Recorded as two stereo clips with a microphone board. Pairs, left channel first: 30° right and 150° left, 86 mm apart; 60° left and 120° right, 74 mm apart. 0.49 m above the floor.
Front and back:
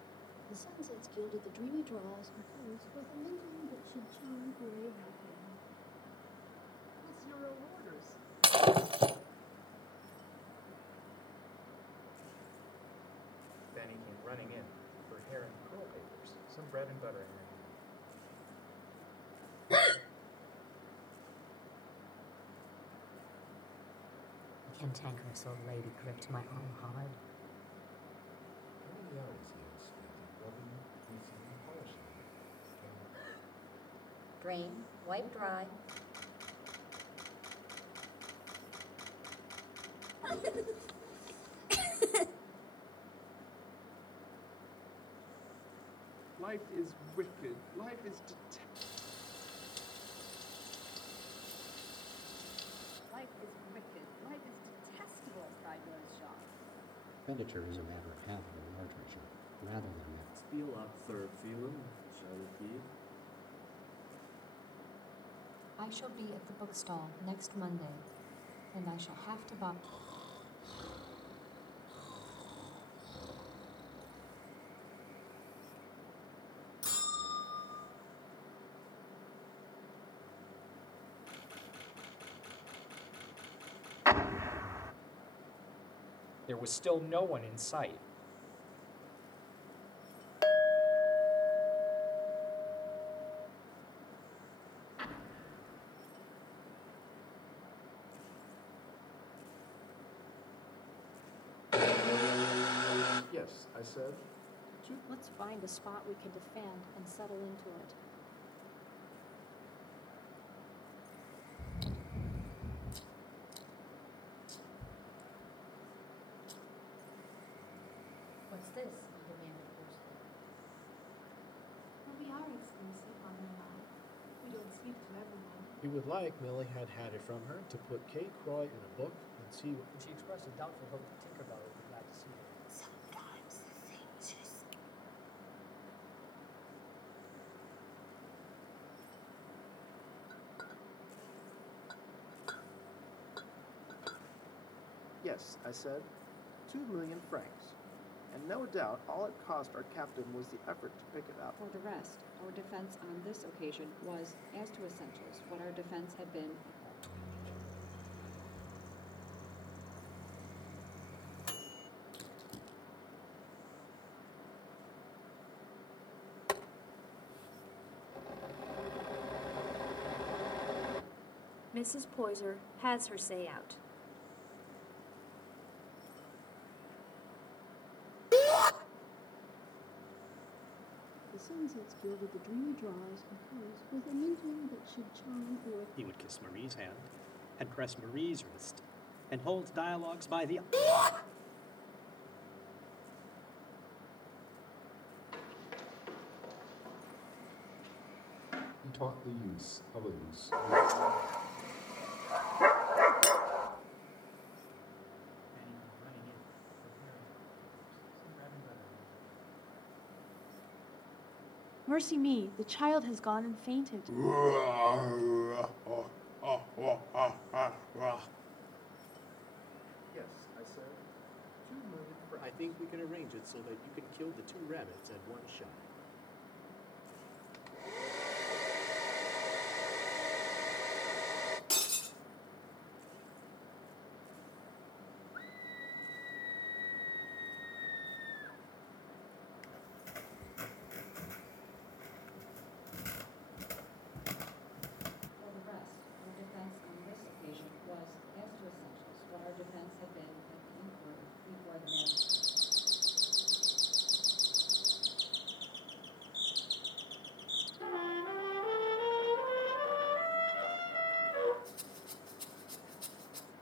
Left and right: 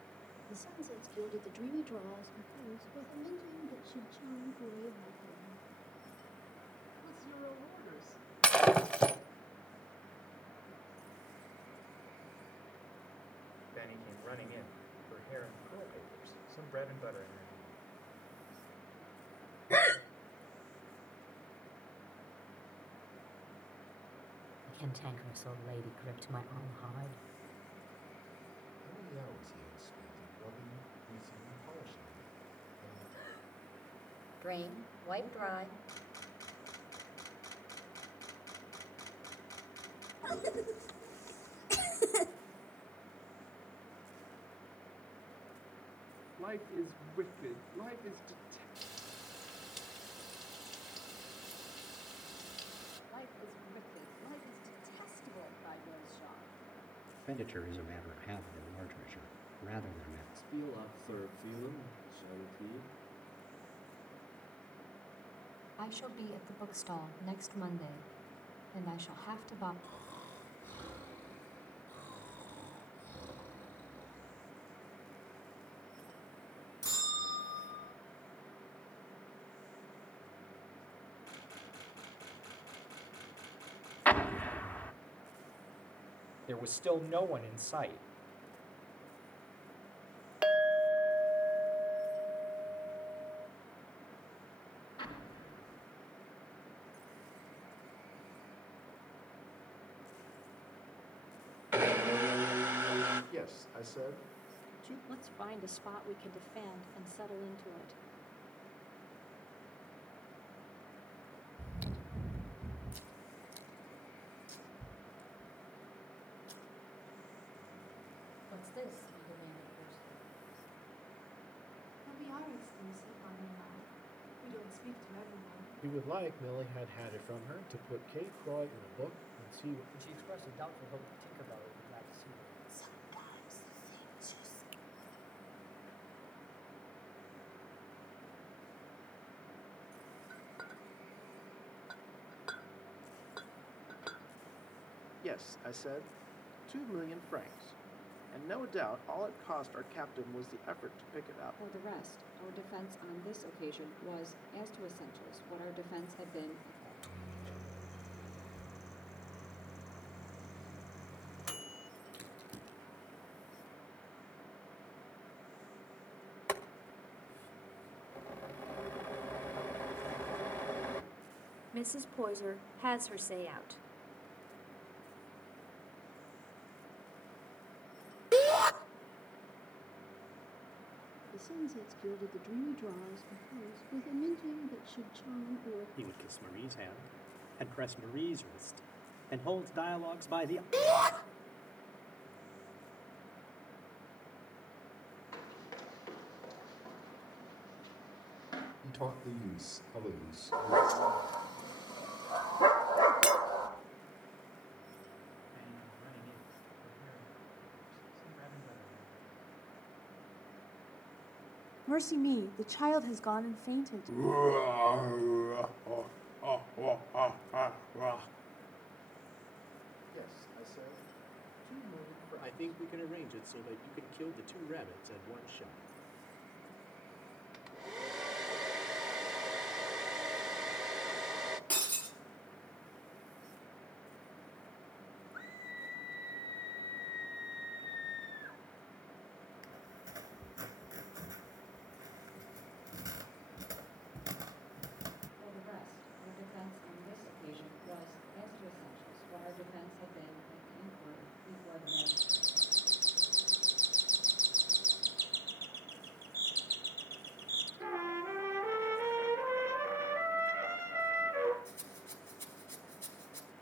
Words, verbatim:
The sunsets gilded the dreamy dwellers and fields with a lantern that should charm Corey Hawthorne. What's your orders? Fanny came running in, her hair in curl papers, some bread and butter in her hand. The cantankerous old lady gripped my arm hard. How many hours he had spent rubbing, greasing, and polishing? Drain, wipe dry. Life is wicked. Life is detestable. Life is wicked. Life is detestable, cried Rose Shaw. Expenditure is a matter of habit in literature, rather than a matter. Spiel up, third feeling, shall it be? I shall be at the bookstall next Monday, and I shall have to buy. There was still no one in sight. Yes, I said. Let's find a spot we can defend and settle into it. This demanded Ursula. Well, we are exclusive, Mom and I. We don't speak to everyone. We would like, Millie had had it from her, to put Kate Croy in a book and see what... She expressed a doubtful hope that Tinkerbell would be glad to see her. Sometimes things just... Yes, I said. Two million francs. And no doubt, all it cost our captain was the effort to pick it up. For the rest, our defense on this occasion was, as to essentials, what our defense had been. Missus Poyser has her say out. Sunsets gilded the dreamy draws and hills with a minting that should charm or... He would kiss Marie's hand, and press Marie's wrist, and hold dialogues by the... He taught the use of a use. Mercy me, the child has gone and fainted. Yes, I said. Two million francs. I think we can arrange it so that you can kill the two rabbits at one shot.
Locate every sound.
0.5 s a woman speaking: 70° right, 1.7 m; by 5.7 s 45° left, 4 m
7.0 s a woman speaking: 20° left, 4.5 m
8.4 s breaking glass: 140° left, 0.9 m
13.8 s a man speaking: 100° left, 2.5 m
19.7 s breathing: straight ahead, 0.6 m
24.7 s a woman speaking: 65° right, 1.3 m
28.8 s a man speaking: 30° right, 5 m
33.1 s breathing: 15° left, 2.5 m
34.4 s a woman speaking: 95° left, 2.5 m
35.9 s a camera shutter: 15° left, 3 m
40.2 s a cough: 85° left, 1.0 m
46.4 s a woman speaking: 140° right, 1.2 m
48.8 s frying: 35° right, 2 m
53.1 s a woman speaking: 80° left, 3 m
57.3 s a man speaking: 130° left, 2.5 m
60.4 s a man speaking: 35° left, 5 m
65.8 s a woman speaking: 100° left, 2 m
69.8 s snoring: straight ahead, 4 m
76.8 s a bell: 15° left, 5.5 m
81.3 s a camera shutter: 15° left, 10 m
84.0 s an explosion: 120° left, 0.5 m
86.5 s a man speaking: 110° right, 0.9 m
90.4 s a clink: 55° right, 0.6 m
95.0 s an explosion: 55° left, 4 m
101.7 s a blender: 55° right, 3 m
103.3 s a man speaking: 25° right, 4.5 m
105.1 s a woman speaking: 10° right, 1.4 m
111.6 s chewing: 50° right, 4 m
118.5 s a woman speaking: 10° left, 8 m
122.1 s a woman speaking: 25° right, 5.5 m
125.8 s a man speaking: 55° right, 1.3 m
129.9 s a man speaking: 60° right, 1.7 m
132.7 s whispering: 65° left, 4.5 m
134.7 s a finger snap: 60° right, 1.4 m
140.3 s a clink: 45° right, 0.9 m
145.2 s a man speaking: 15° right, 0.9 m
151.6 s a woman speaking: 75° left, 3 m
156.8 s a microwave: 35° right, 2.0 m
162.1 s a crack: 50° right, 5 m
166.5 s boiling: straight ahead, 2.0 m
171.7 s a woman speaking: 80° right, 0.9 m
178.3 s a shout: 45° right, 1.8 m
181.3 s a woman speaking: 20° right, 1.0 m
186.0 s a man speaking: 50° left, 1.0 m
190.7 s a shout: 40° right, 4.5 m
195.3 s running footsteps: 10° left, 6.5 m; by 198.7 s 25° left, 7 m
198.8 s a man speaking: 30° right, 3.5 m
200.5 s a dog barking: 50° left, 4 m
203.2 s breaking glass: 45° right, 0.7 m
205.5 s a man speaking: 25° right, 7 m
211.9 s a woman speaking: 80° left, 0.9 m
214.1 s laughter: 80° left, 0.7 m
220.1 s a man speaking: 40° left, 6 m
222.4 s a man speaking: 105° left, 1.3 m
227.5 s a hair dryer: 45° right, 1.6 m
231.7 s breaking glass: 10° right, 6 m
235.3 s a scream: 35° right, 5.5 m
239.6 s a squeak: 80° right, 0.9 m
245.4 s a woman speaking: 15° right, 7.5 m
251.9 s a doorbell: 110° left, 2.5 m
257.8 s a trumpet: 60° right, 5.5 m
261.6 s a rattle: 5° left, 4.5 m